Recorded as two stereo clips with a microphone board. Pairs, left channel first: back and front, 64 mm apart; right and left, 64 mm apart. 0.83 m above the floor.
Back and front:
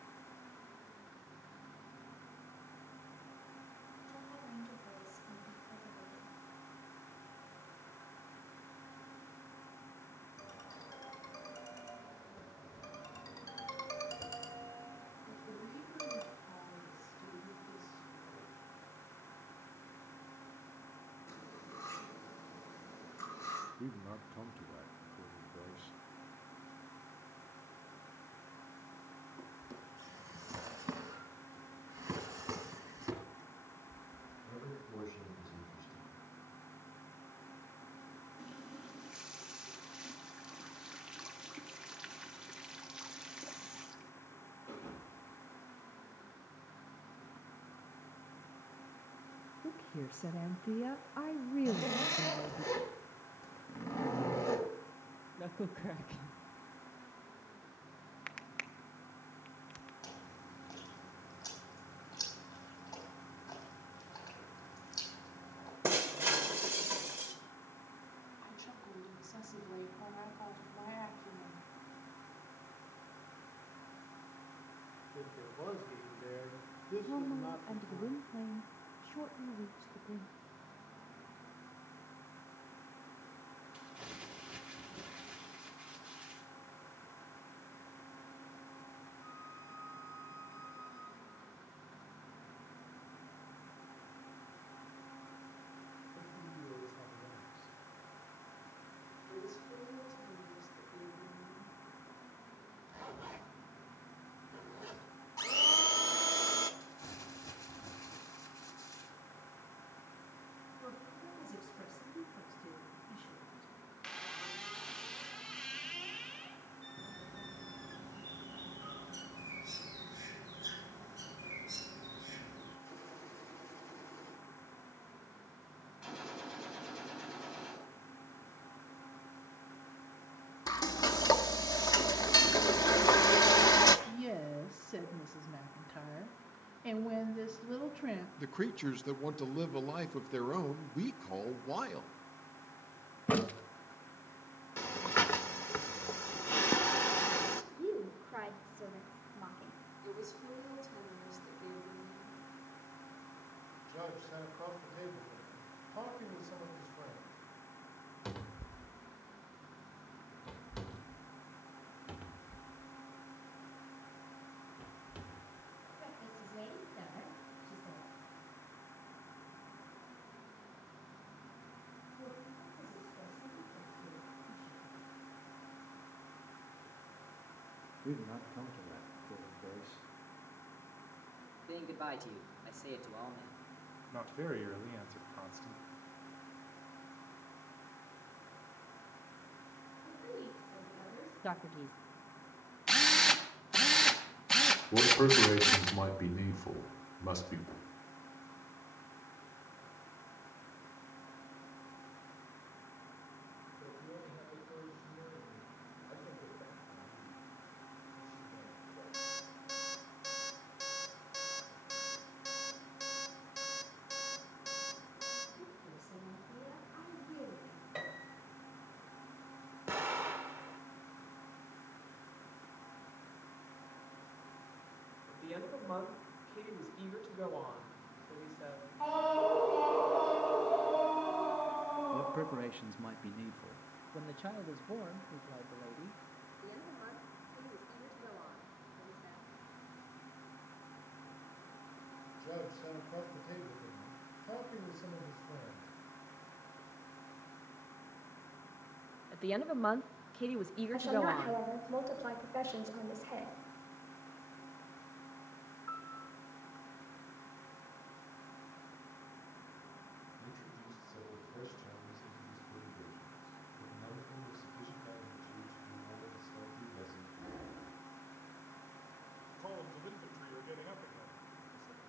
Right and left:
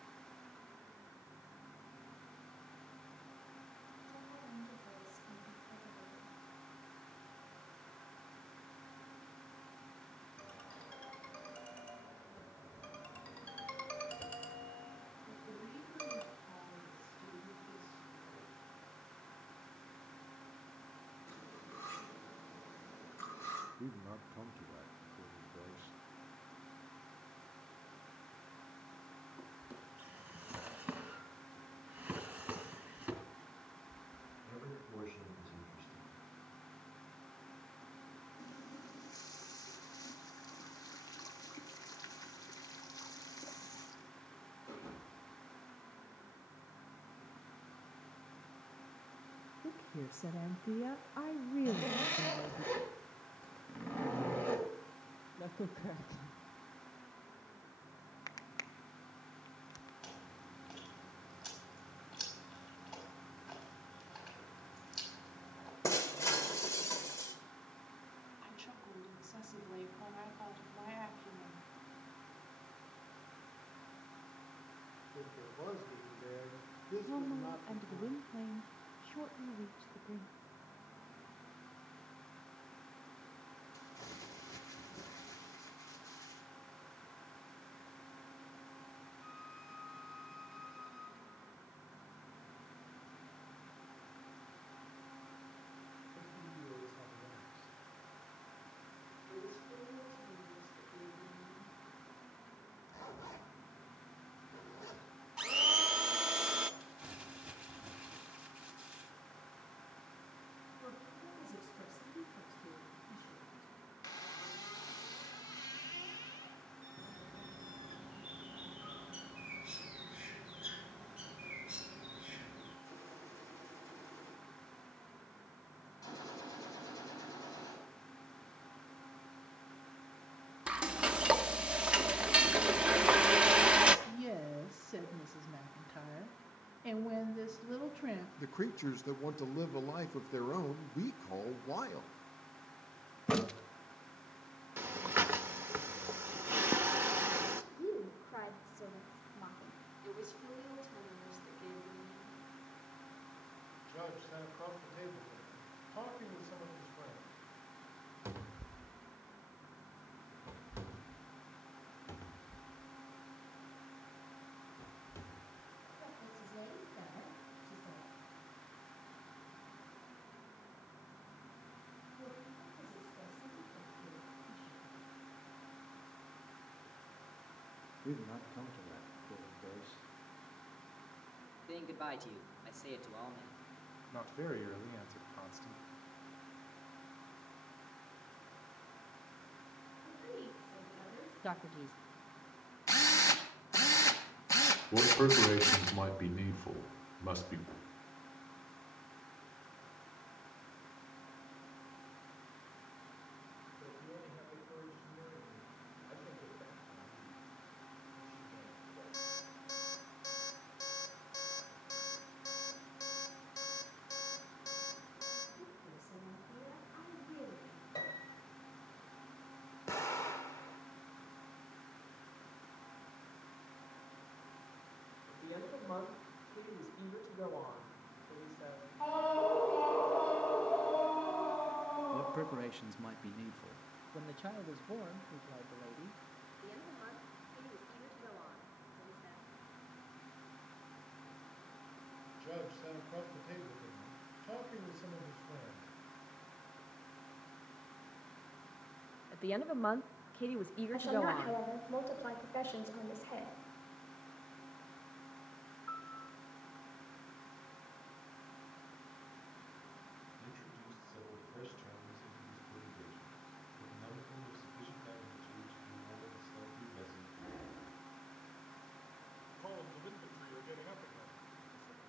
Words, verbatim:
Trabajar en grupo es inevitable. The believer is always in his word. We've not come to that according to Christ. Every portion is interesting. Look here, said Anthea, I really enjoyed knuckle cracking. I chuckled excessively when I thought of my acumen. If there was game there, this Homer was not the and time. Gwynplaine shortly reached the brink. Fifty years have elapsed. It was fatal to believe that we were being Your Highness is expressively protested, he shrugged. Yes, said Missus McIntyre. And when this little tramp... The creatures that want to live a life of their own, we call wild. You, cried the servants, mocking. It was filial tenderness that gave them meaning. Judge sat across the table from him, talking with some of his friends. Breakfast is ready, sir, she said. Your Highness is expressively protested, he shrugged. We've not come to that, according to Bryce. Bidding goodbye to you, I say it to all men. Not very early, answered Constant. Agreed, said the others. Doctor Keyes. What preparations might be needful must be... If you only have the courage to marry me, I shall get back on you. And she began to cry. Look here, said Anthea, I really am. At the end of a month, Kitty was eager to go on, so he said, What preparations might be needful? When the child is born, replied the lady. At the end of a month, Kitty was eager to go on, so he said, Judge sat across the table from him, talking with some of his friends. At the end of a month, Kitty was eager I to go not, on. However, multiply professions on this head. Introduced several fresh terms into his presentation, but none of them of sufficient magnitude to be more than slightly resonant to all. The columns of infantry are getting up again, he said.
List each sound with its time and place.
4.1 s a woman speaking: 90° right, 4 m
10.4 s a ringtone: 160° right, 1.7 m
15.2 s a woman speaking: 160° right, 7.5 m
21.3 s cutlery clinking: 140° right, 9 m
23.8 s a man speaking: 40° left, 0.6 m
29.4 s a drawer: 20° left, 1.9 m
34.5 s a man speaking: 165° right, 6.5 m
38.4 s a running tap: 75° right, 0.9 m
44.7 s a thud: 135° right, 7 m
49.6 s a woman speaking: 130° right, 0.5 m
51.6 s a zipper: 150° right, 1.9 m
55.4 s a crack: 105° right, 0.6 m
60.0 s chewing: 170° right, 5 m
65.8 s breaking glass: 50° right, 2 m
68.4 s a woman speaking: 175° left, 2.5 m
75.1 s a man speaking: 125° right, 2.5 m
77.1 s a woman speaking: 150° right, 0.5 m
83.7 s crumpling: 70° right, 2.0 m
89.2 s a flute: straight behind, 8.5 m
96.2 s a man speaking: 170° right, 4 m
99.3 s a woman speaking: 155° right, 7.5 m
102.9 s a zipper: 55° right, 2.0 m
105.4 s a blender: 170° left, 1.2 m
106.8 s crumpling: 165° left, 1.7 m
110.8 s a woman speaking: 100° right, 5 m
114.0 s a squeak: 100° right, 1.2 m
117.0 s a bird: 15° left, 3 m
122.8 s a gunshot: 135° right, 8.5 m
126.0 s a gunshot: 75° right, 5 m
130.7 s frying: 165° left, 0.7 m
134.1 s a woman speaking: 30° left, 0.9 m
138.4 s a man speaking: 95° right, 0.6 m
143.3 s a crack: 155° right, 0.7 m
144.8 s breathing: 135° left, 0.8 m
147.7 s a woman speaking: 55° right, 2 m
150.0 s a woman speaking: 15° left, 2.5 m
153.9 s a man speaking: 25° right, 3 m
158.2 s a cupboard door: 100° left, 0.8 m
162.1 s a cupboard door: 60° right, 0.6 m
166.0 s a woman speaking: 115° right, 4 m
172.2 s a woman speaking: 175° left, 5 m
178.0 s a man speaking: 30° right, 1.2 m
181.7 s a man speaking: 5° right, 1.6 m
184.1 s a man speaking: 50° right, 1.2 m
190.0 s a woman speaking: 160° right, 5 m
191.4 s a man speaking: 150° right, 0.5 m
192.9 s a drill: 100° right, 1.4 m
194.9 s a man speaking: 150° right, 2.5 m
197.7 s knocking: 160° right, 1.7 m
203.8 s a man speaking: 170° right, 3.5 m
209.1 s an alarm clock: 95° right, 2.0 m
215.6 s a woman speaking: 135° right, 10 m
217.9 s a piano: 75° right, 2 m
219.9 s an explosion: 50° right, 0.9 m
225.3 s a woman speaking: 80° right, 4 m
229.0 s a scream: 110° right, 0.9 m
232.1 s a man speaking: 15° left, 0.6 m
234.1 s a man speaking: 35° left, 0.5 m
236.5 s a woman speaking: 20° left, 2.5 m
242.4 s a man speaking: 175° left, 4.5 m
249.3 s a woman speaking: 120° right, 0.5 m
250.9 s a woman speaking: 35° right, 4 m
255.9 s a piano: 145° right, 1.5 m
260.4 s a man speaking: 170° right, 4.5 m
267.4 s breathing: 20° right, 1.6 m
269.5 s a man speaking: 30° right, 2.5 m